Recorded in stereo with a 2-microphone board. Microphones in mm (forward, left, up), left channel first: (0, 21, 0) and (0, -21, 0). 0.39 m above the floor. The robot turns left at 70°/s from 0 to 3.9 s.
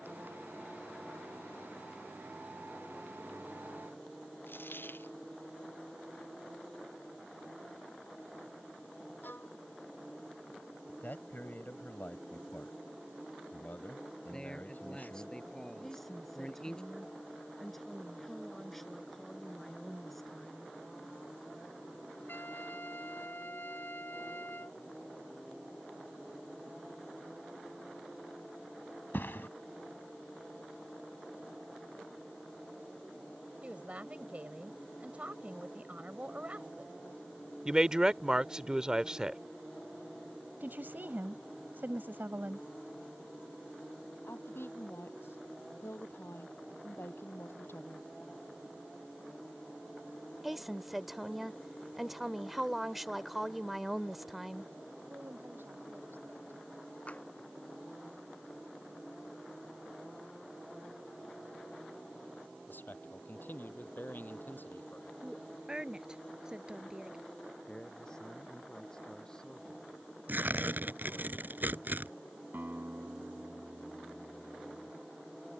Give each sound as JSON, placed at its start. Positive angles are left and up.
{"t": 4.5, "sound": "a dropped coin", "side_deg": 65}
{"t": 9.2, "sound": "a violin", "side_deg": 60}
{"t": 10.9, "sound": "a man speaking", "side_deg": 55}
{"t": 14.3, "sound": "a man speaking", "side_deg": 15}
{"t": 15.8, "sound": "a woman speaking", "side_deg": 5}
{"t": 22.3, "sound": "a trumpet", "side_deg": 65}
{"t": 29.1, "sound": "a thud", "side_deg": 65}
{"t": 33.6, "sound": "a woman speaking", "side_deg": -35}
{"t": 37.6, "sound": "a man speaking", "side_deg": -20}
{"t": 40.6, "sound": "a woman speaking", "side_deg": -60}
{"t": 44.3, "sound": "a woman speaking", "side_deg": 85}
{"t": 50.4, "sound": "a woman speaking", "side_deg": -5}
{"t": 55.1, "sound": "a woman speaking", "side_deg": -70}
{"t": 57.1, "sound": "tapping", "side_deg": 35}
{"t": 62.7, "sound": "a man speaking", "side_deg": 55}
{"t": 65.2, "sound": "a woman speaking", "side_deg": -20}
{"t": 67.7, "sound": "a man speaking", "side_deg": 15}
{"t": 70.3, "sound": "tearing paper", "side_deg": -50}
{"t": 72.5, "sound": "a guitar", "side_deg": -60}